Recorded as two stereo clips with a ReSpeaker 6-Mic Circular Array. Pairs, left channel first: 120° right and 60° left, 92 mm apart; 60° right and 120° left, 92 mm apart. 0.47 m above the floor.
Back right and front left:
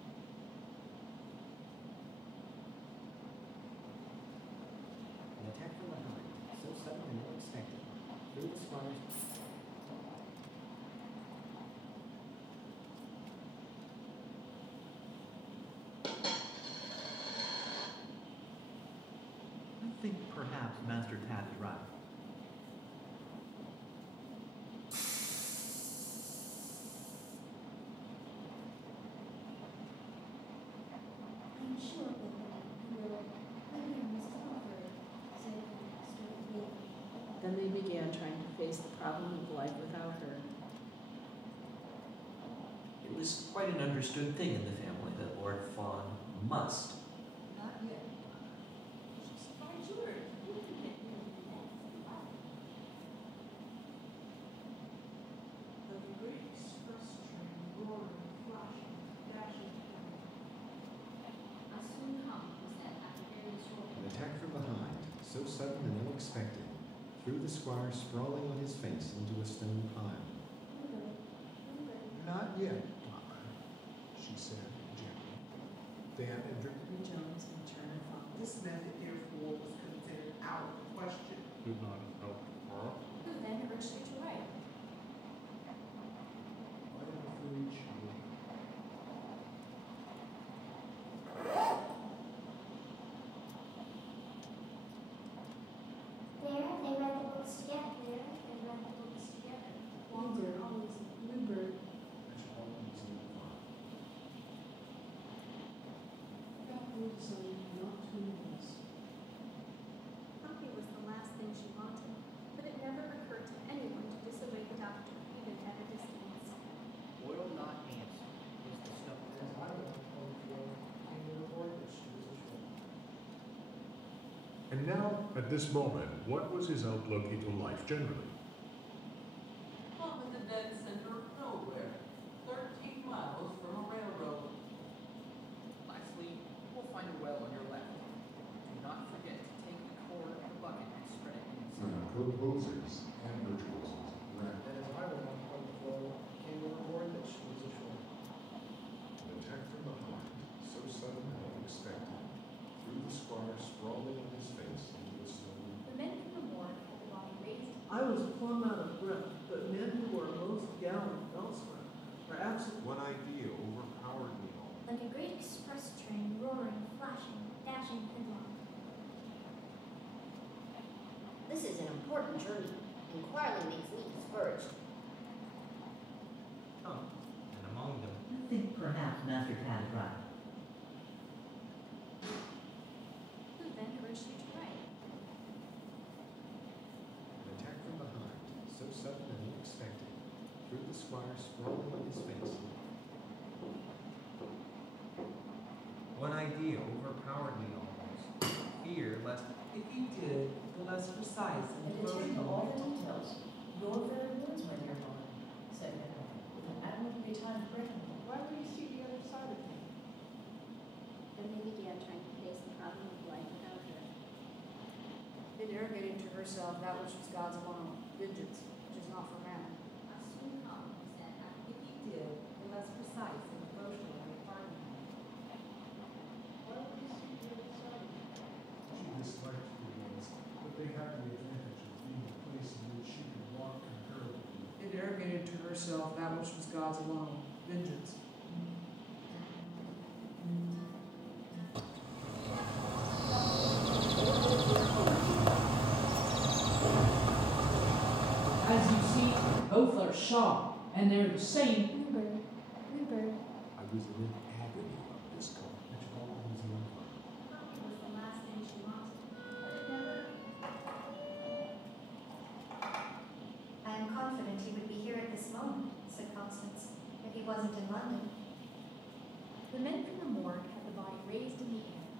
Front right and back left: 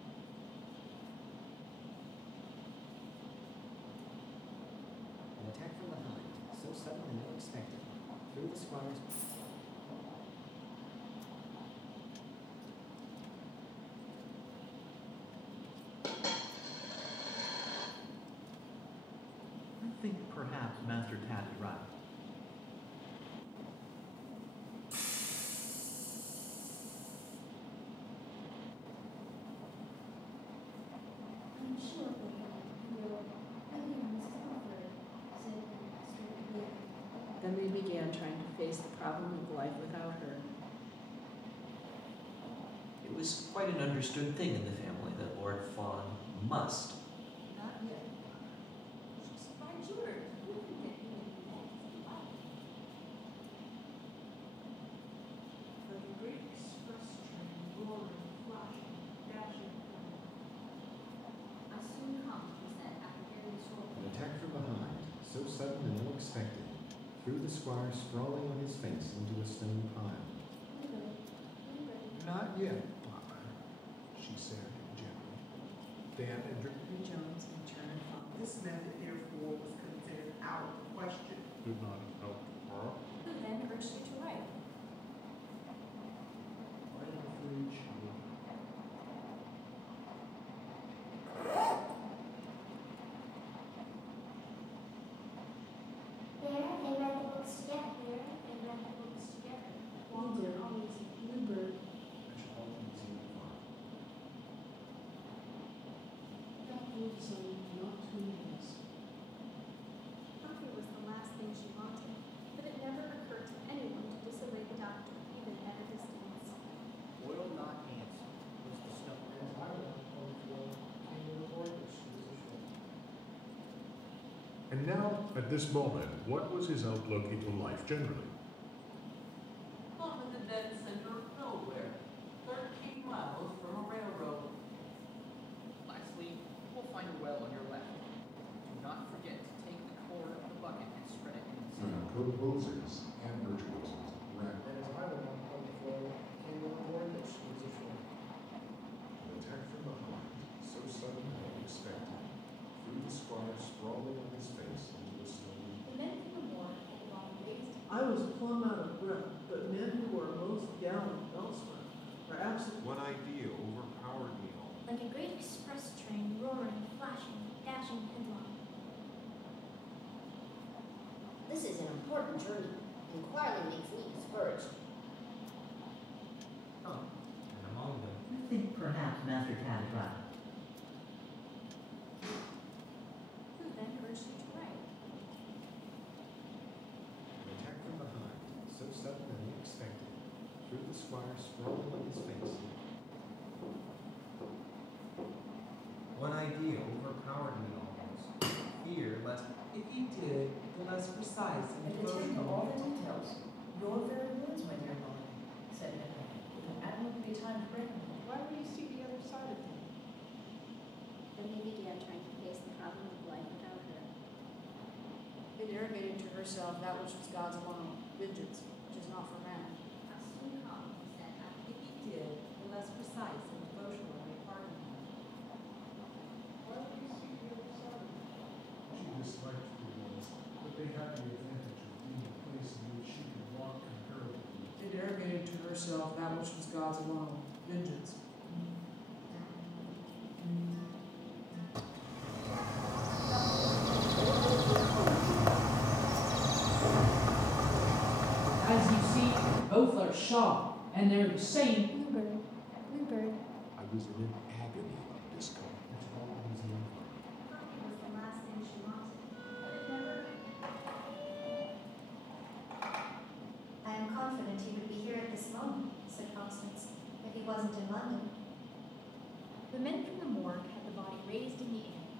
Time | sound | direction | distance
5.4 | a man speaking | 40° left | 0.8 m
9.1 | a dropped coin | 125° right | 3 m
16.0 | a dropped coin | 115° right | 1.8 m
19.8 | a man speaking | 50° right | 0.7 m
24.9 | a hiss | 70° left | 0.9 m
31.6 | a woman speaking | 170° left | 1.4 m
37.4 | a woman speaking | 95° right | 0.8 m
43.0 | a man speaking | 105° right | 1.1 m
47.4 | a man speaking | 85° left | 1.1 m
49.6 | a woman speaking | 115° right | 2 m
55.9 | a woman speaking | 120° right | 3 m
61.7 | a woman speaking | 130° right | 3.5 m
63.9 | a man speaking | 145° left | 0.7 m
70.7 | a woman speaking | 100° right | 1.4 m
72.1 | a man speaking | 115° right | 0.8 m
76.8 | a woman speaking | 125° right | 1.1 m
78.4 | a woman speaking | 170° right | 3 m
81.6 | a man speaking | 10° left | 0.8 m
83.2 | a woman speaking | 65° left | 1.0 m
86.9 | a man speaking | 125° right | 2.5 m
91.3 | a zipper | 10° right | 0.6 m
96.4 | a woman speaking | 115° right | 2 m
98.0 | a woman speaking | 125° right | 1.0 m
100.1 | a woman speaking | 135° left | 1.3 m
102.3 | a man speaking | 160° right | 3 m
106.6 | a woman speaking | 165° right | 3 m
110.4 | a woman speaking | 95° left | 1.0 m
117.2 | a man speaking | 110° left | 0.9 m
119.2 | a man speaking | 115° right | 2 m
124.7 | a man speaking | 85° left | 0.8 m
130.0 | a woman speaking | 130° right | 3 m
135.9 | a man speaking | 105° right | 1.0 m
141.8 | a man speaking | 155° right | 2.5 m
144.6 | a man speaking | 165° left | 1.3 m
149.2 | a man speaking | 175° left | 1.5 m
155.9 | a woman speaking | 120° left | 1.8 m
157.9 | a woman speaking | 95° right | 1.4 m
162.8 | a man speaking | 135° right | 0.9 m
164.9 | a woman speaking | 140° right | 1.3 m
171.5 | a woman speaking | 50° right | 1.6 m
176.8 | a man speaking | 25° right | 1.6 m
178.3 | a man speaking | 140° right | 1.8 m
182.2 | a snare drum | 155° right | 2.5 m
183.6 | a woman speaking | 35° right | 0.9 m
187.4 | a man speaking | 175° left | 1.0 m
191.7 | knocking | straight behind | 1.8 m
196.2 | a man speaking | 20° right | 1.7 m
198.4 | breaking glass | 165° right | 2 m
199.7 | a woman speaking | 55° right | 1.7 m
201.8 | a woman speaking | 125° right | 2.5 m
208.2 | a woman speaking | 150° right | 0.9 m
211.4 | a woman speaking | 15° left | 0.9 m
215.6 | a woman speaking | 10° right | 0.9 m
220.1 | a woman speaking | 135° right | 3.5 m
221.7 | a woman speaking | 35° left | 1.2 m
226.6 | a woman speaking | 100° right | 2.0 m
228.9 | a man speaking | 130° right | 1.9 m
234.8 | a woman speaking | 20° right | 1.6 m
238.5 | a guitar | 155° right | 3.5 m
241.8 | a bird | 70° left | 0.5 m
248.6 | a woman speaking | 140° right | 3 m
251.9 | a woman speaking | 155° right | 0.8 m
253.8 | a man speaking | 150° right | 0.7 m
255.9 | a man speaking | 45° right | 1.6 m
257.5 | a woman speaking | 150° right | 2.5 m
259.3 | a violin | 160° right | 2.5 m
260.6 | a running tap | 175° right | 1.7 m
263.8 | a woman speaking | 170° right | 2 m
269.7 | a woman speaking | 10° left | 1.0 m